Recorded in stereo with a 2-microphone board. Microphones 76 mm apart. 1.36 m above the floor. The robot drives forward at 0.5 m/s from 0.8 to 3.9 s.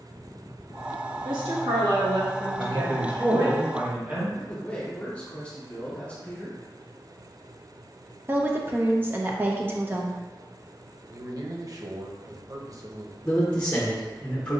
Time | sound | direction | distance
1.2 | a woman speaking | 85° right | 1.7 m
2.6 | a man speaking | 30° right (ahead or behind) | 1.5 m
4.3 | a man speaking | 15° left (ahead or behind) | 1.1 m
8.3 | a woman speaking | 25° right (ahead or behind) | 0.8 m
11.1 | a man speaking | 50° right (ahead or behind) | 0.8 m
13.2 | a man speaking | 15° left (ahead or behind) | 0.9 m